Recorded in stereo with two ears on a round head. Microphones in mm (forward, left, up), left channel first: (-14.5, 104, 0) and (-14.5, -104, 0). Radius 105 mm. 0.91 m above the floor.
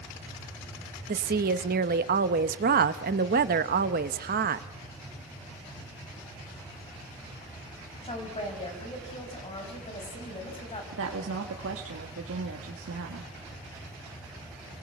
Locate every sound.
1.1 s a woman speaking: 40° right (ahead or behind), 0.8 m
8.0 s a woman speaking: 25° left (ahead or behind), 5.5 m
10.9 s a woman speaking: 60° right (ahead or behind), 1.7 m